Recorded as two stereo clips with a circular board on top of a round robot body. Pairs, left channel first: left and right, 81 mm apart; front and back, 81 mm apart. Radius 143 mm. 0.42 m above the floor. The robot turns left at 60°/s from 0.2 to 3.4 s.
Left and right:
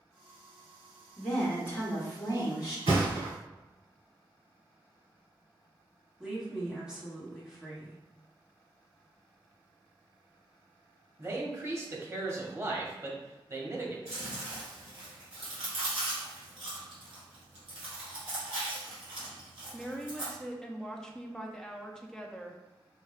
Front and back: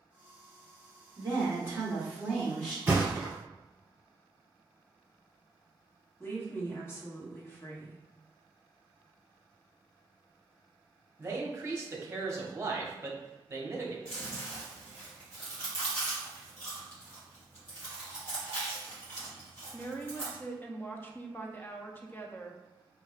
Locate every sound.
1.2 s a woman speaking: 155° left, 1.6 m; by 2.8 s 55° left, 1.6 m
2.9 s a thud: 110° right, 0.9 m; by 3.3 s 135° right, 0.9 m
6.2 s a woman speaking: 20° right, 1.5 m
11.2 s a man speaking: 135° right, 1.1 m
14.1 s chewing: 55° right, 1.8 m
19.7 s a woman speaking: 15° left, 0.8 m